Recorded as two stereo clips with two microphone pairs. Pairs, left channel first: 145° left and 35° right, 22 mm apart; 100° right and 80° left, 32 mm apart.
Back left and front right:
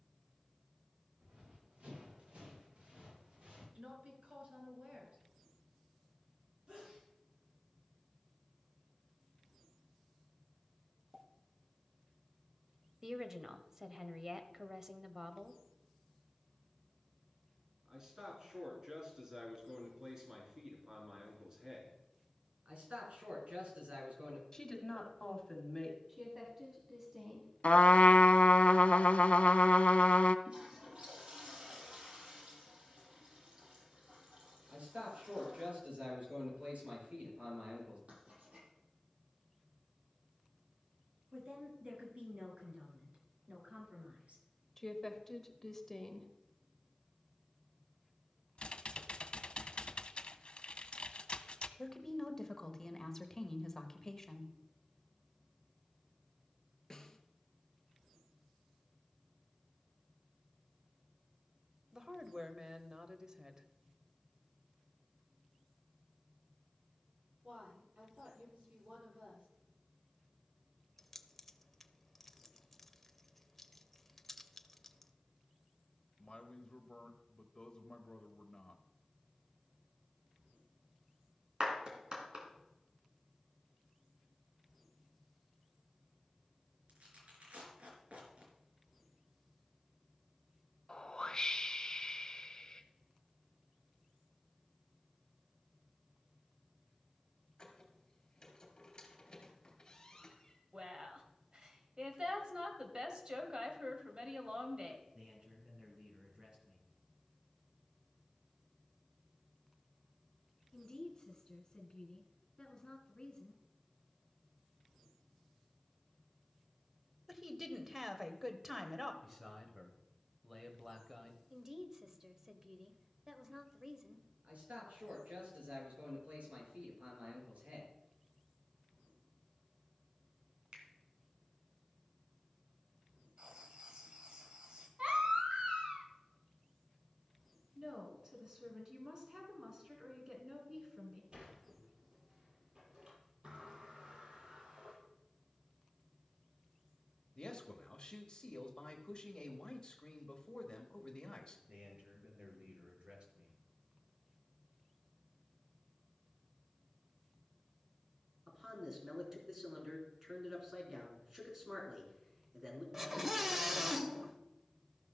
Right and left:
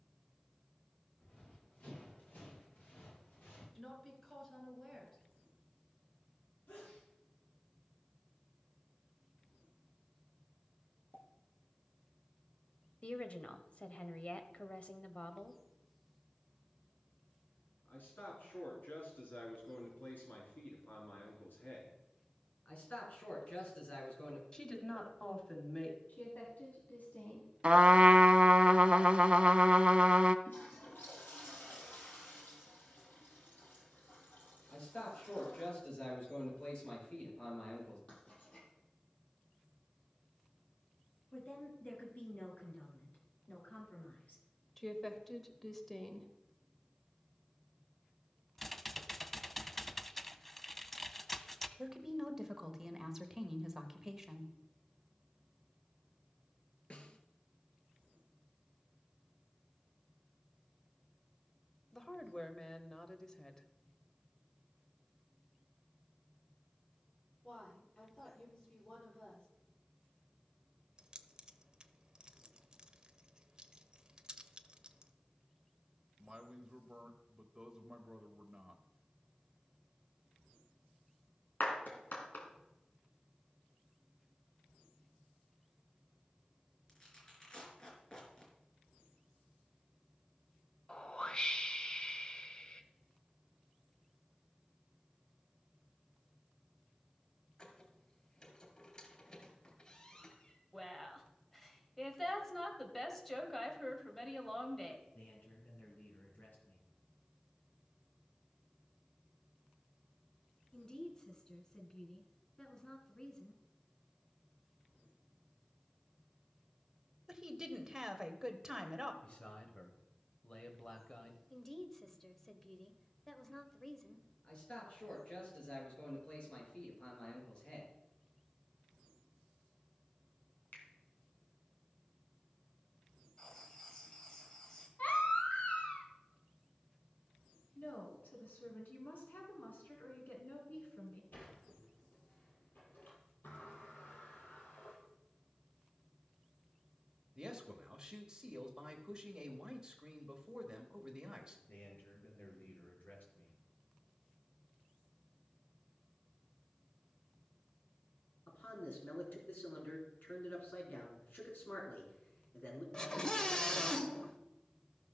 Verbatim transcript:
Do not be caught unawares. The original, said Henriette, caressing the bauble. I stopped short just as I was going to place my feet upon my uncle's head. I stopped short just as I was going to... She did not often make... She affected disdain. I stopped short just as I was going to place my feet upon my uncle's... With them, there could be no condonement, no compromise. She affected disdain. There could be no difficulty in ascertaining his occupation. The hardware man nodded his head. Why, I thought you must be one of us. My wings were burnt, but those of my brother were not. Well, if that's not the best joke I've heard for many a long day. They entered, and their leader addressed me. Indeed, sister, said Beauty. That was not the reason. But he didn't have a good time at all. Beside her lay a black-eyed... Indeed, sister, said Beauty. That was not the reason. I stopped short just as I was going to place my feet upon my uncle's head. No, said the servant, you must have the mustard or you get no beef from me. The Esquimaux shoot seals by pushing a white screen before them over the ice. They entered, and their leader addressed me. Upon this, Melek took the cylinder, turned it upside down, shook it smartly, and then looked...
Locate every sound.
1.2 s running footsteps: 50° right, 7 m; by 3.6 s 75° right, 7.5 m
3.8 s a woman speaking: 20° right, 4 m
6.7 s a sneeze: 75° right, 4.5 m
11.1 s a pop: 105° right, 3 m
13.0 s a woman speaking: 95° right, 1.1 m
17.9 s a man speaking: 100° right, 4 m
22.6 s a man speaking: 55° right, 4.5 m
24.5 s a woman speaking: 160° right, 2 m
26.1 s a woman speaking: 110° right, 2.5 m
27.6 s a trumpet: 135° left, 0.5 m
30.4 s a toilet flushing: 80° right, 5 m
34.7 s a man speaking: 45° right, 5 m
38.1 s writing: 50° right, 7.5 m
41.3 s a woman speaking: 65° right, 5 m
44.8 s a woman speaking: 170° right, 1.4 m
48.6 s typing on a keyboard: straight behind, 0.6 m
51.8 s a woman speaking: 135° left, 1.3 m
56.9 s a snare drum: 145° right, 1.3 m
61.9 s a woman speaking: 50° right, 1.0 m
67.4 s a woman speaking: 45° right, 7 m
71.0 s keys jangling: 80° left, 0.6 m
76.2 s a man speaking: 125° left, 1.0 m
81.6 s a clap: 85° right, 3 m
86.9 s tearing paper: 35° right, 3.5 m
90.9 s a whoosh: 155° right, 0.9 m
97.6 s a squeak: 160° right, 3 m
100.7 s a woman speaking: 20° right, 1.9 m
105.1 s a man speaking: 80° right, 3.5 m
110.7 s a woman speaking: 160° right, 3 m
117.3 s a woman speaking: 25° left, 1.2 m
119.2 s a man speaking: 110° right, 1.3 m
121.5 s a woman speaking: 45° right, 1.1 m
124.4 s a man speaking: 45° right, 5 m
130.7 s a finger snap: 80° right, 2.5 m
133.4 s writing: 40° right, 1.8 m
135.0 s a baby crying: 70° right, 2 m
137.8 s a woman speaking: 100° right, 3.5 m
141.3 s a sliding door: 80° right, 5.5 m
143.4 s a sliding door: 75° right, 4 m
147.3 s a man speaking: 135° left, 1.3 m
151.7 s a man speaking: 70° right, 5.5 m
158.5 s a man speaking: 110° right, 4 m
162.9 s a scream: 95° right, 1.2 m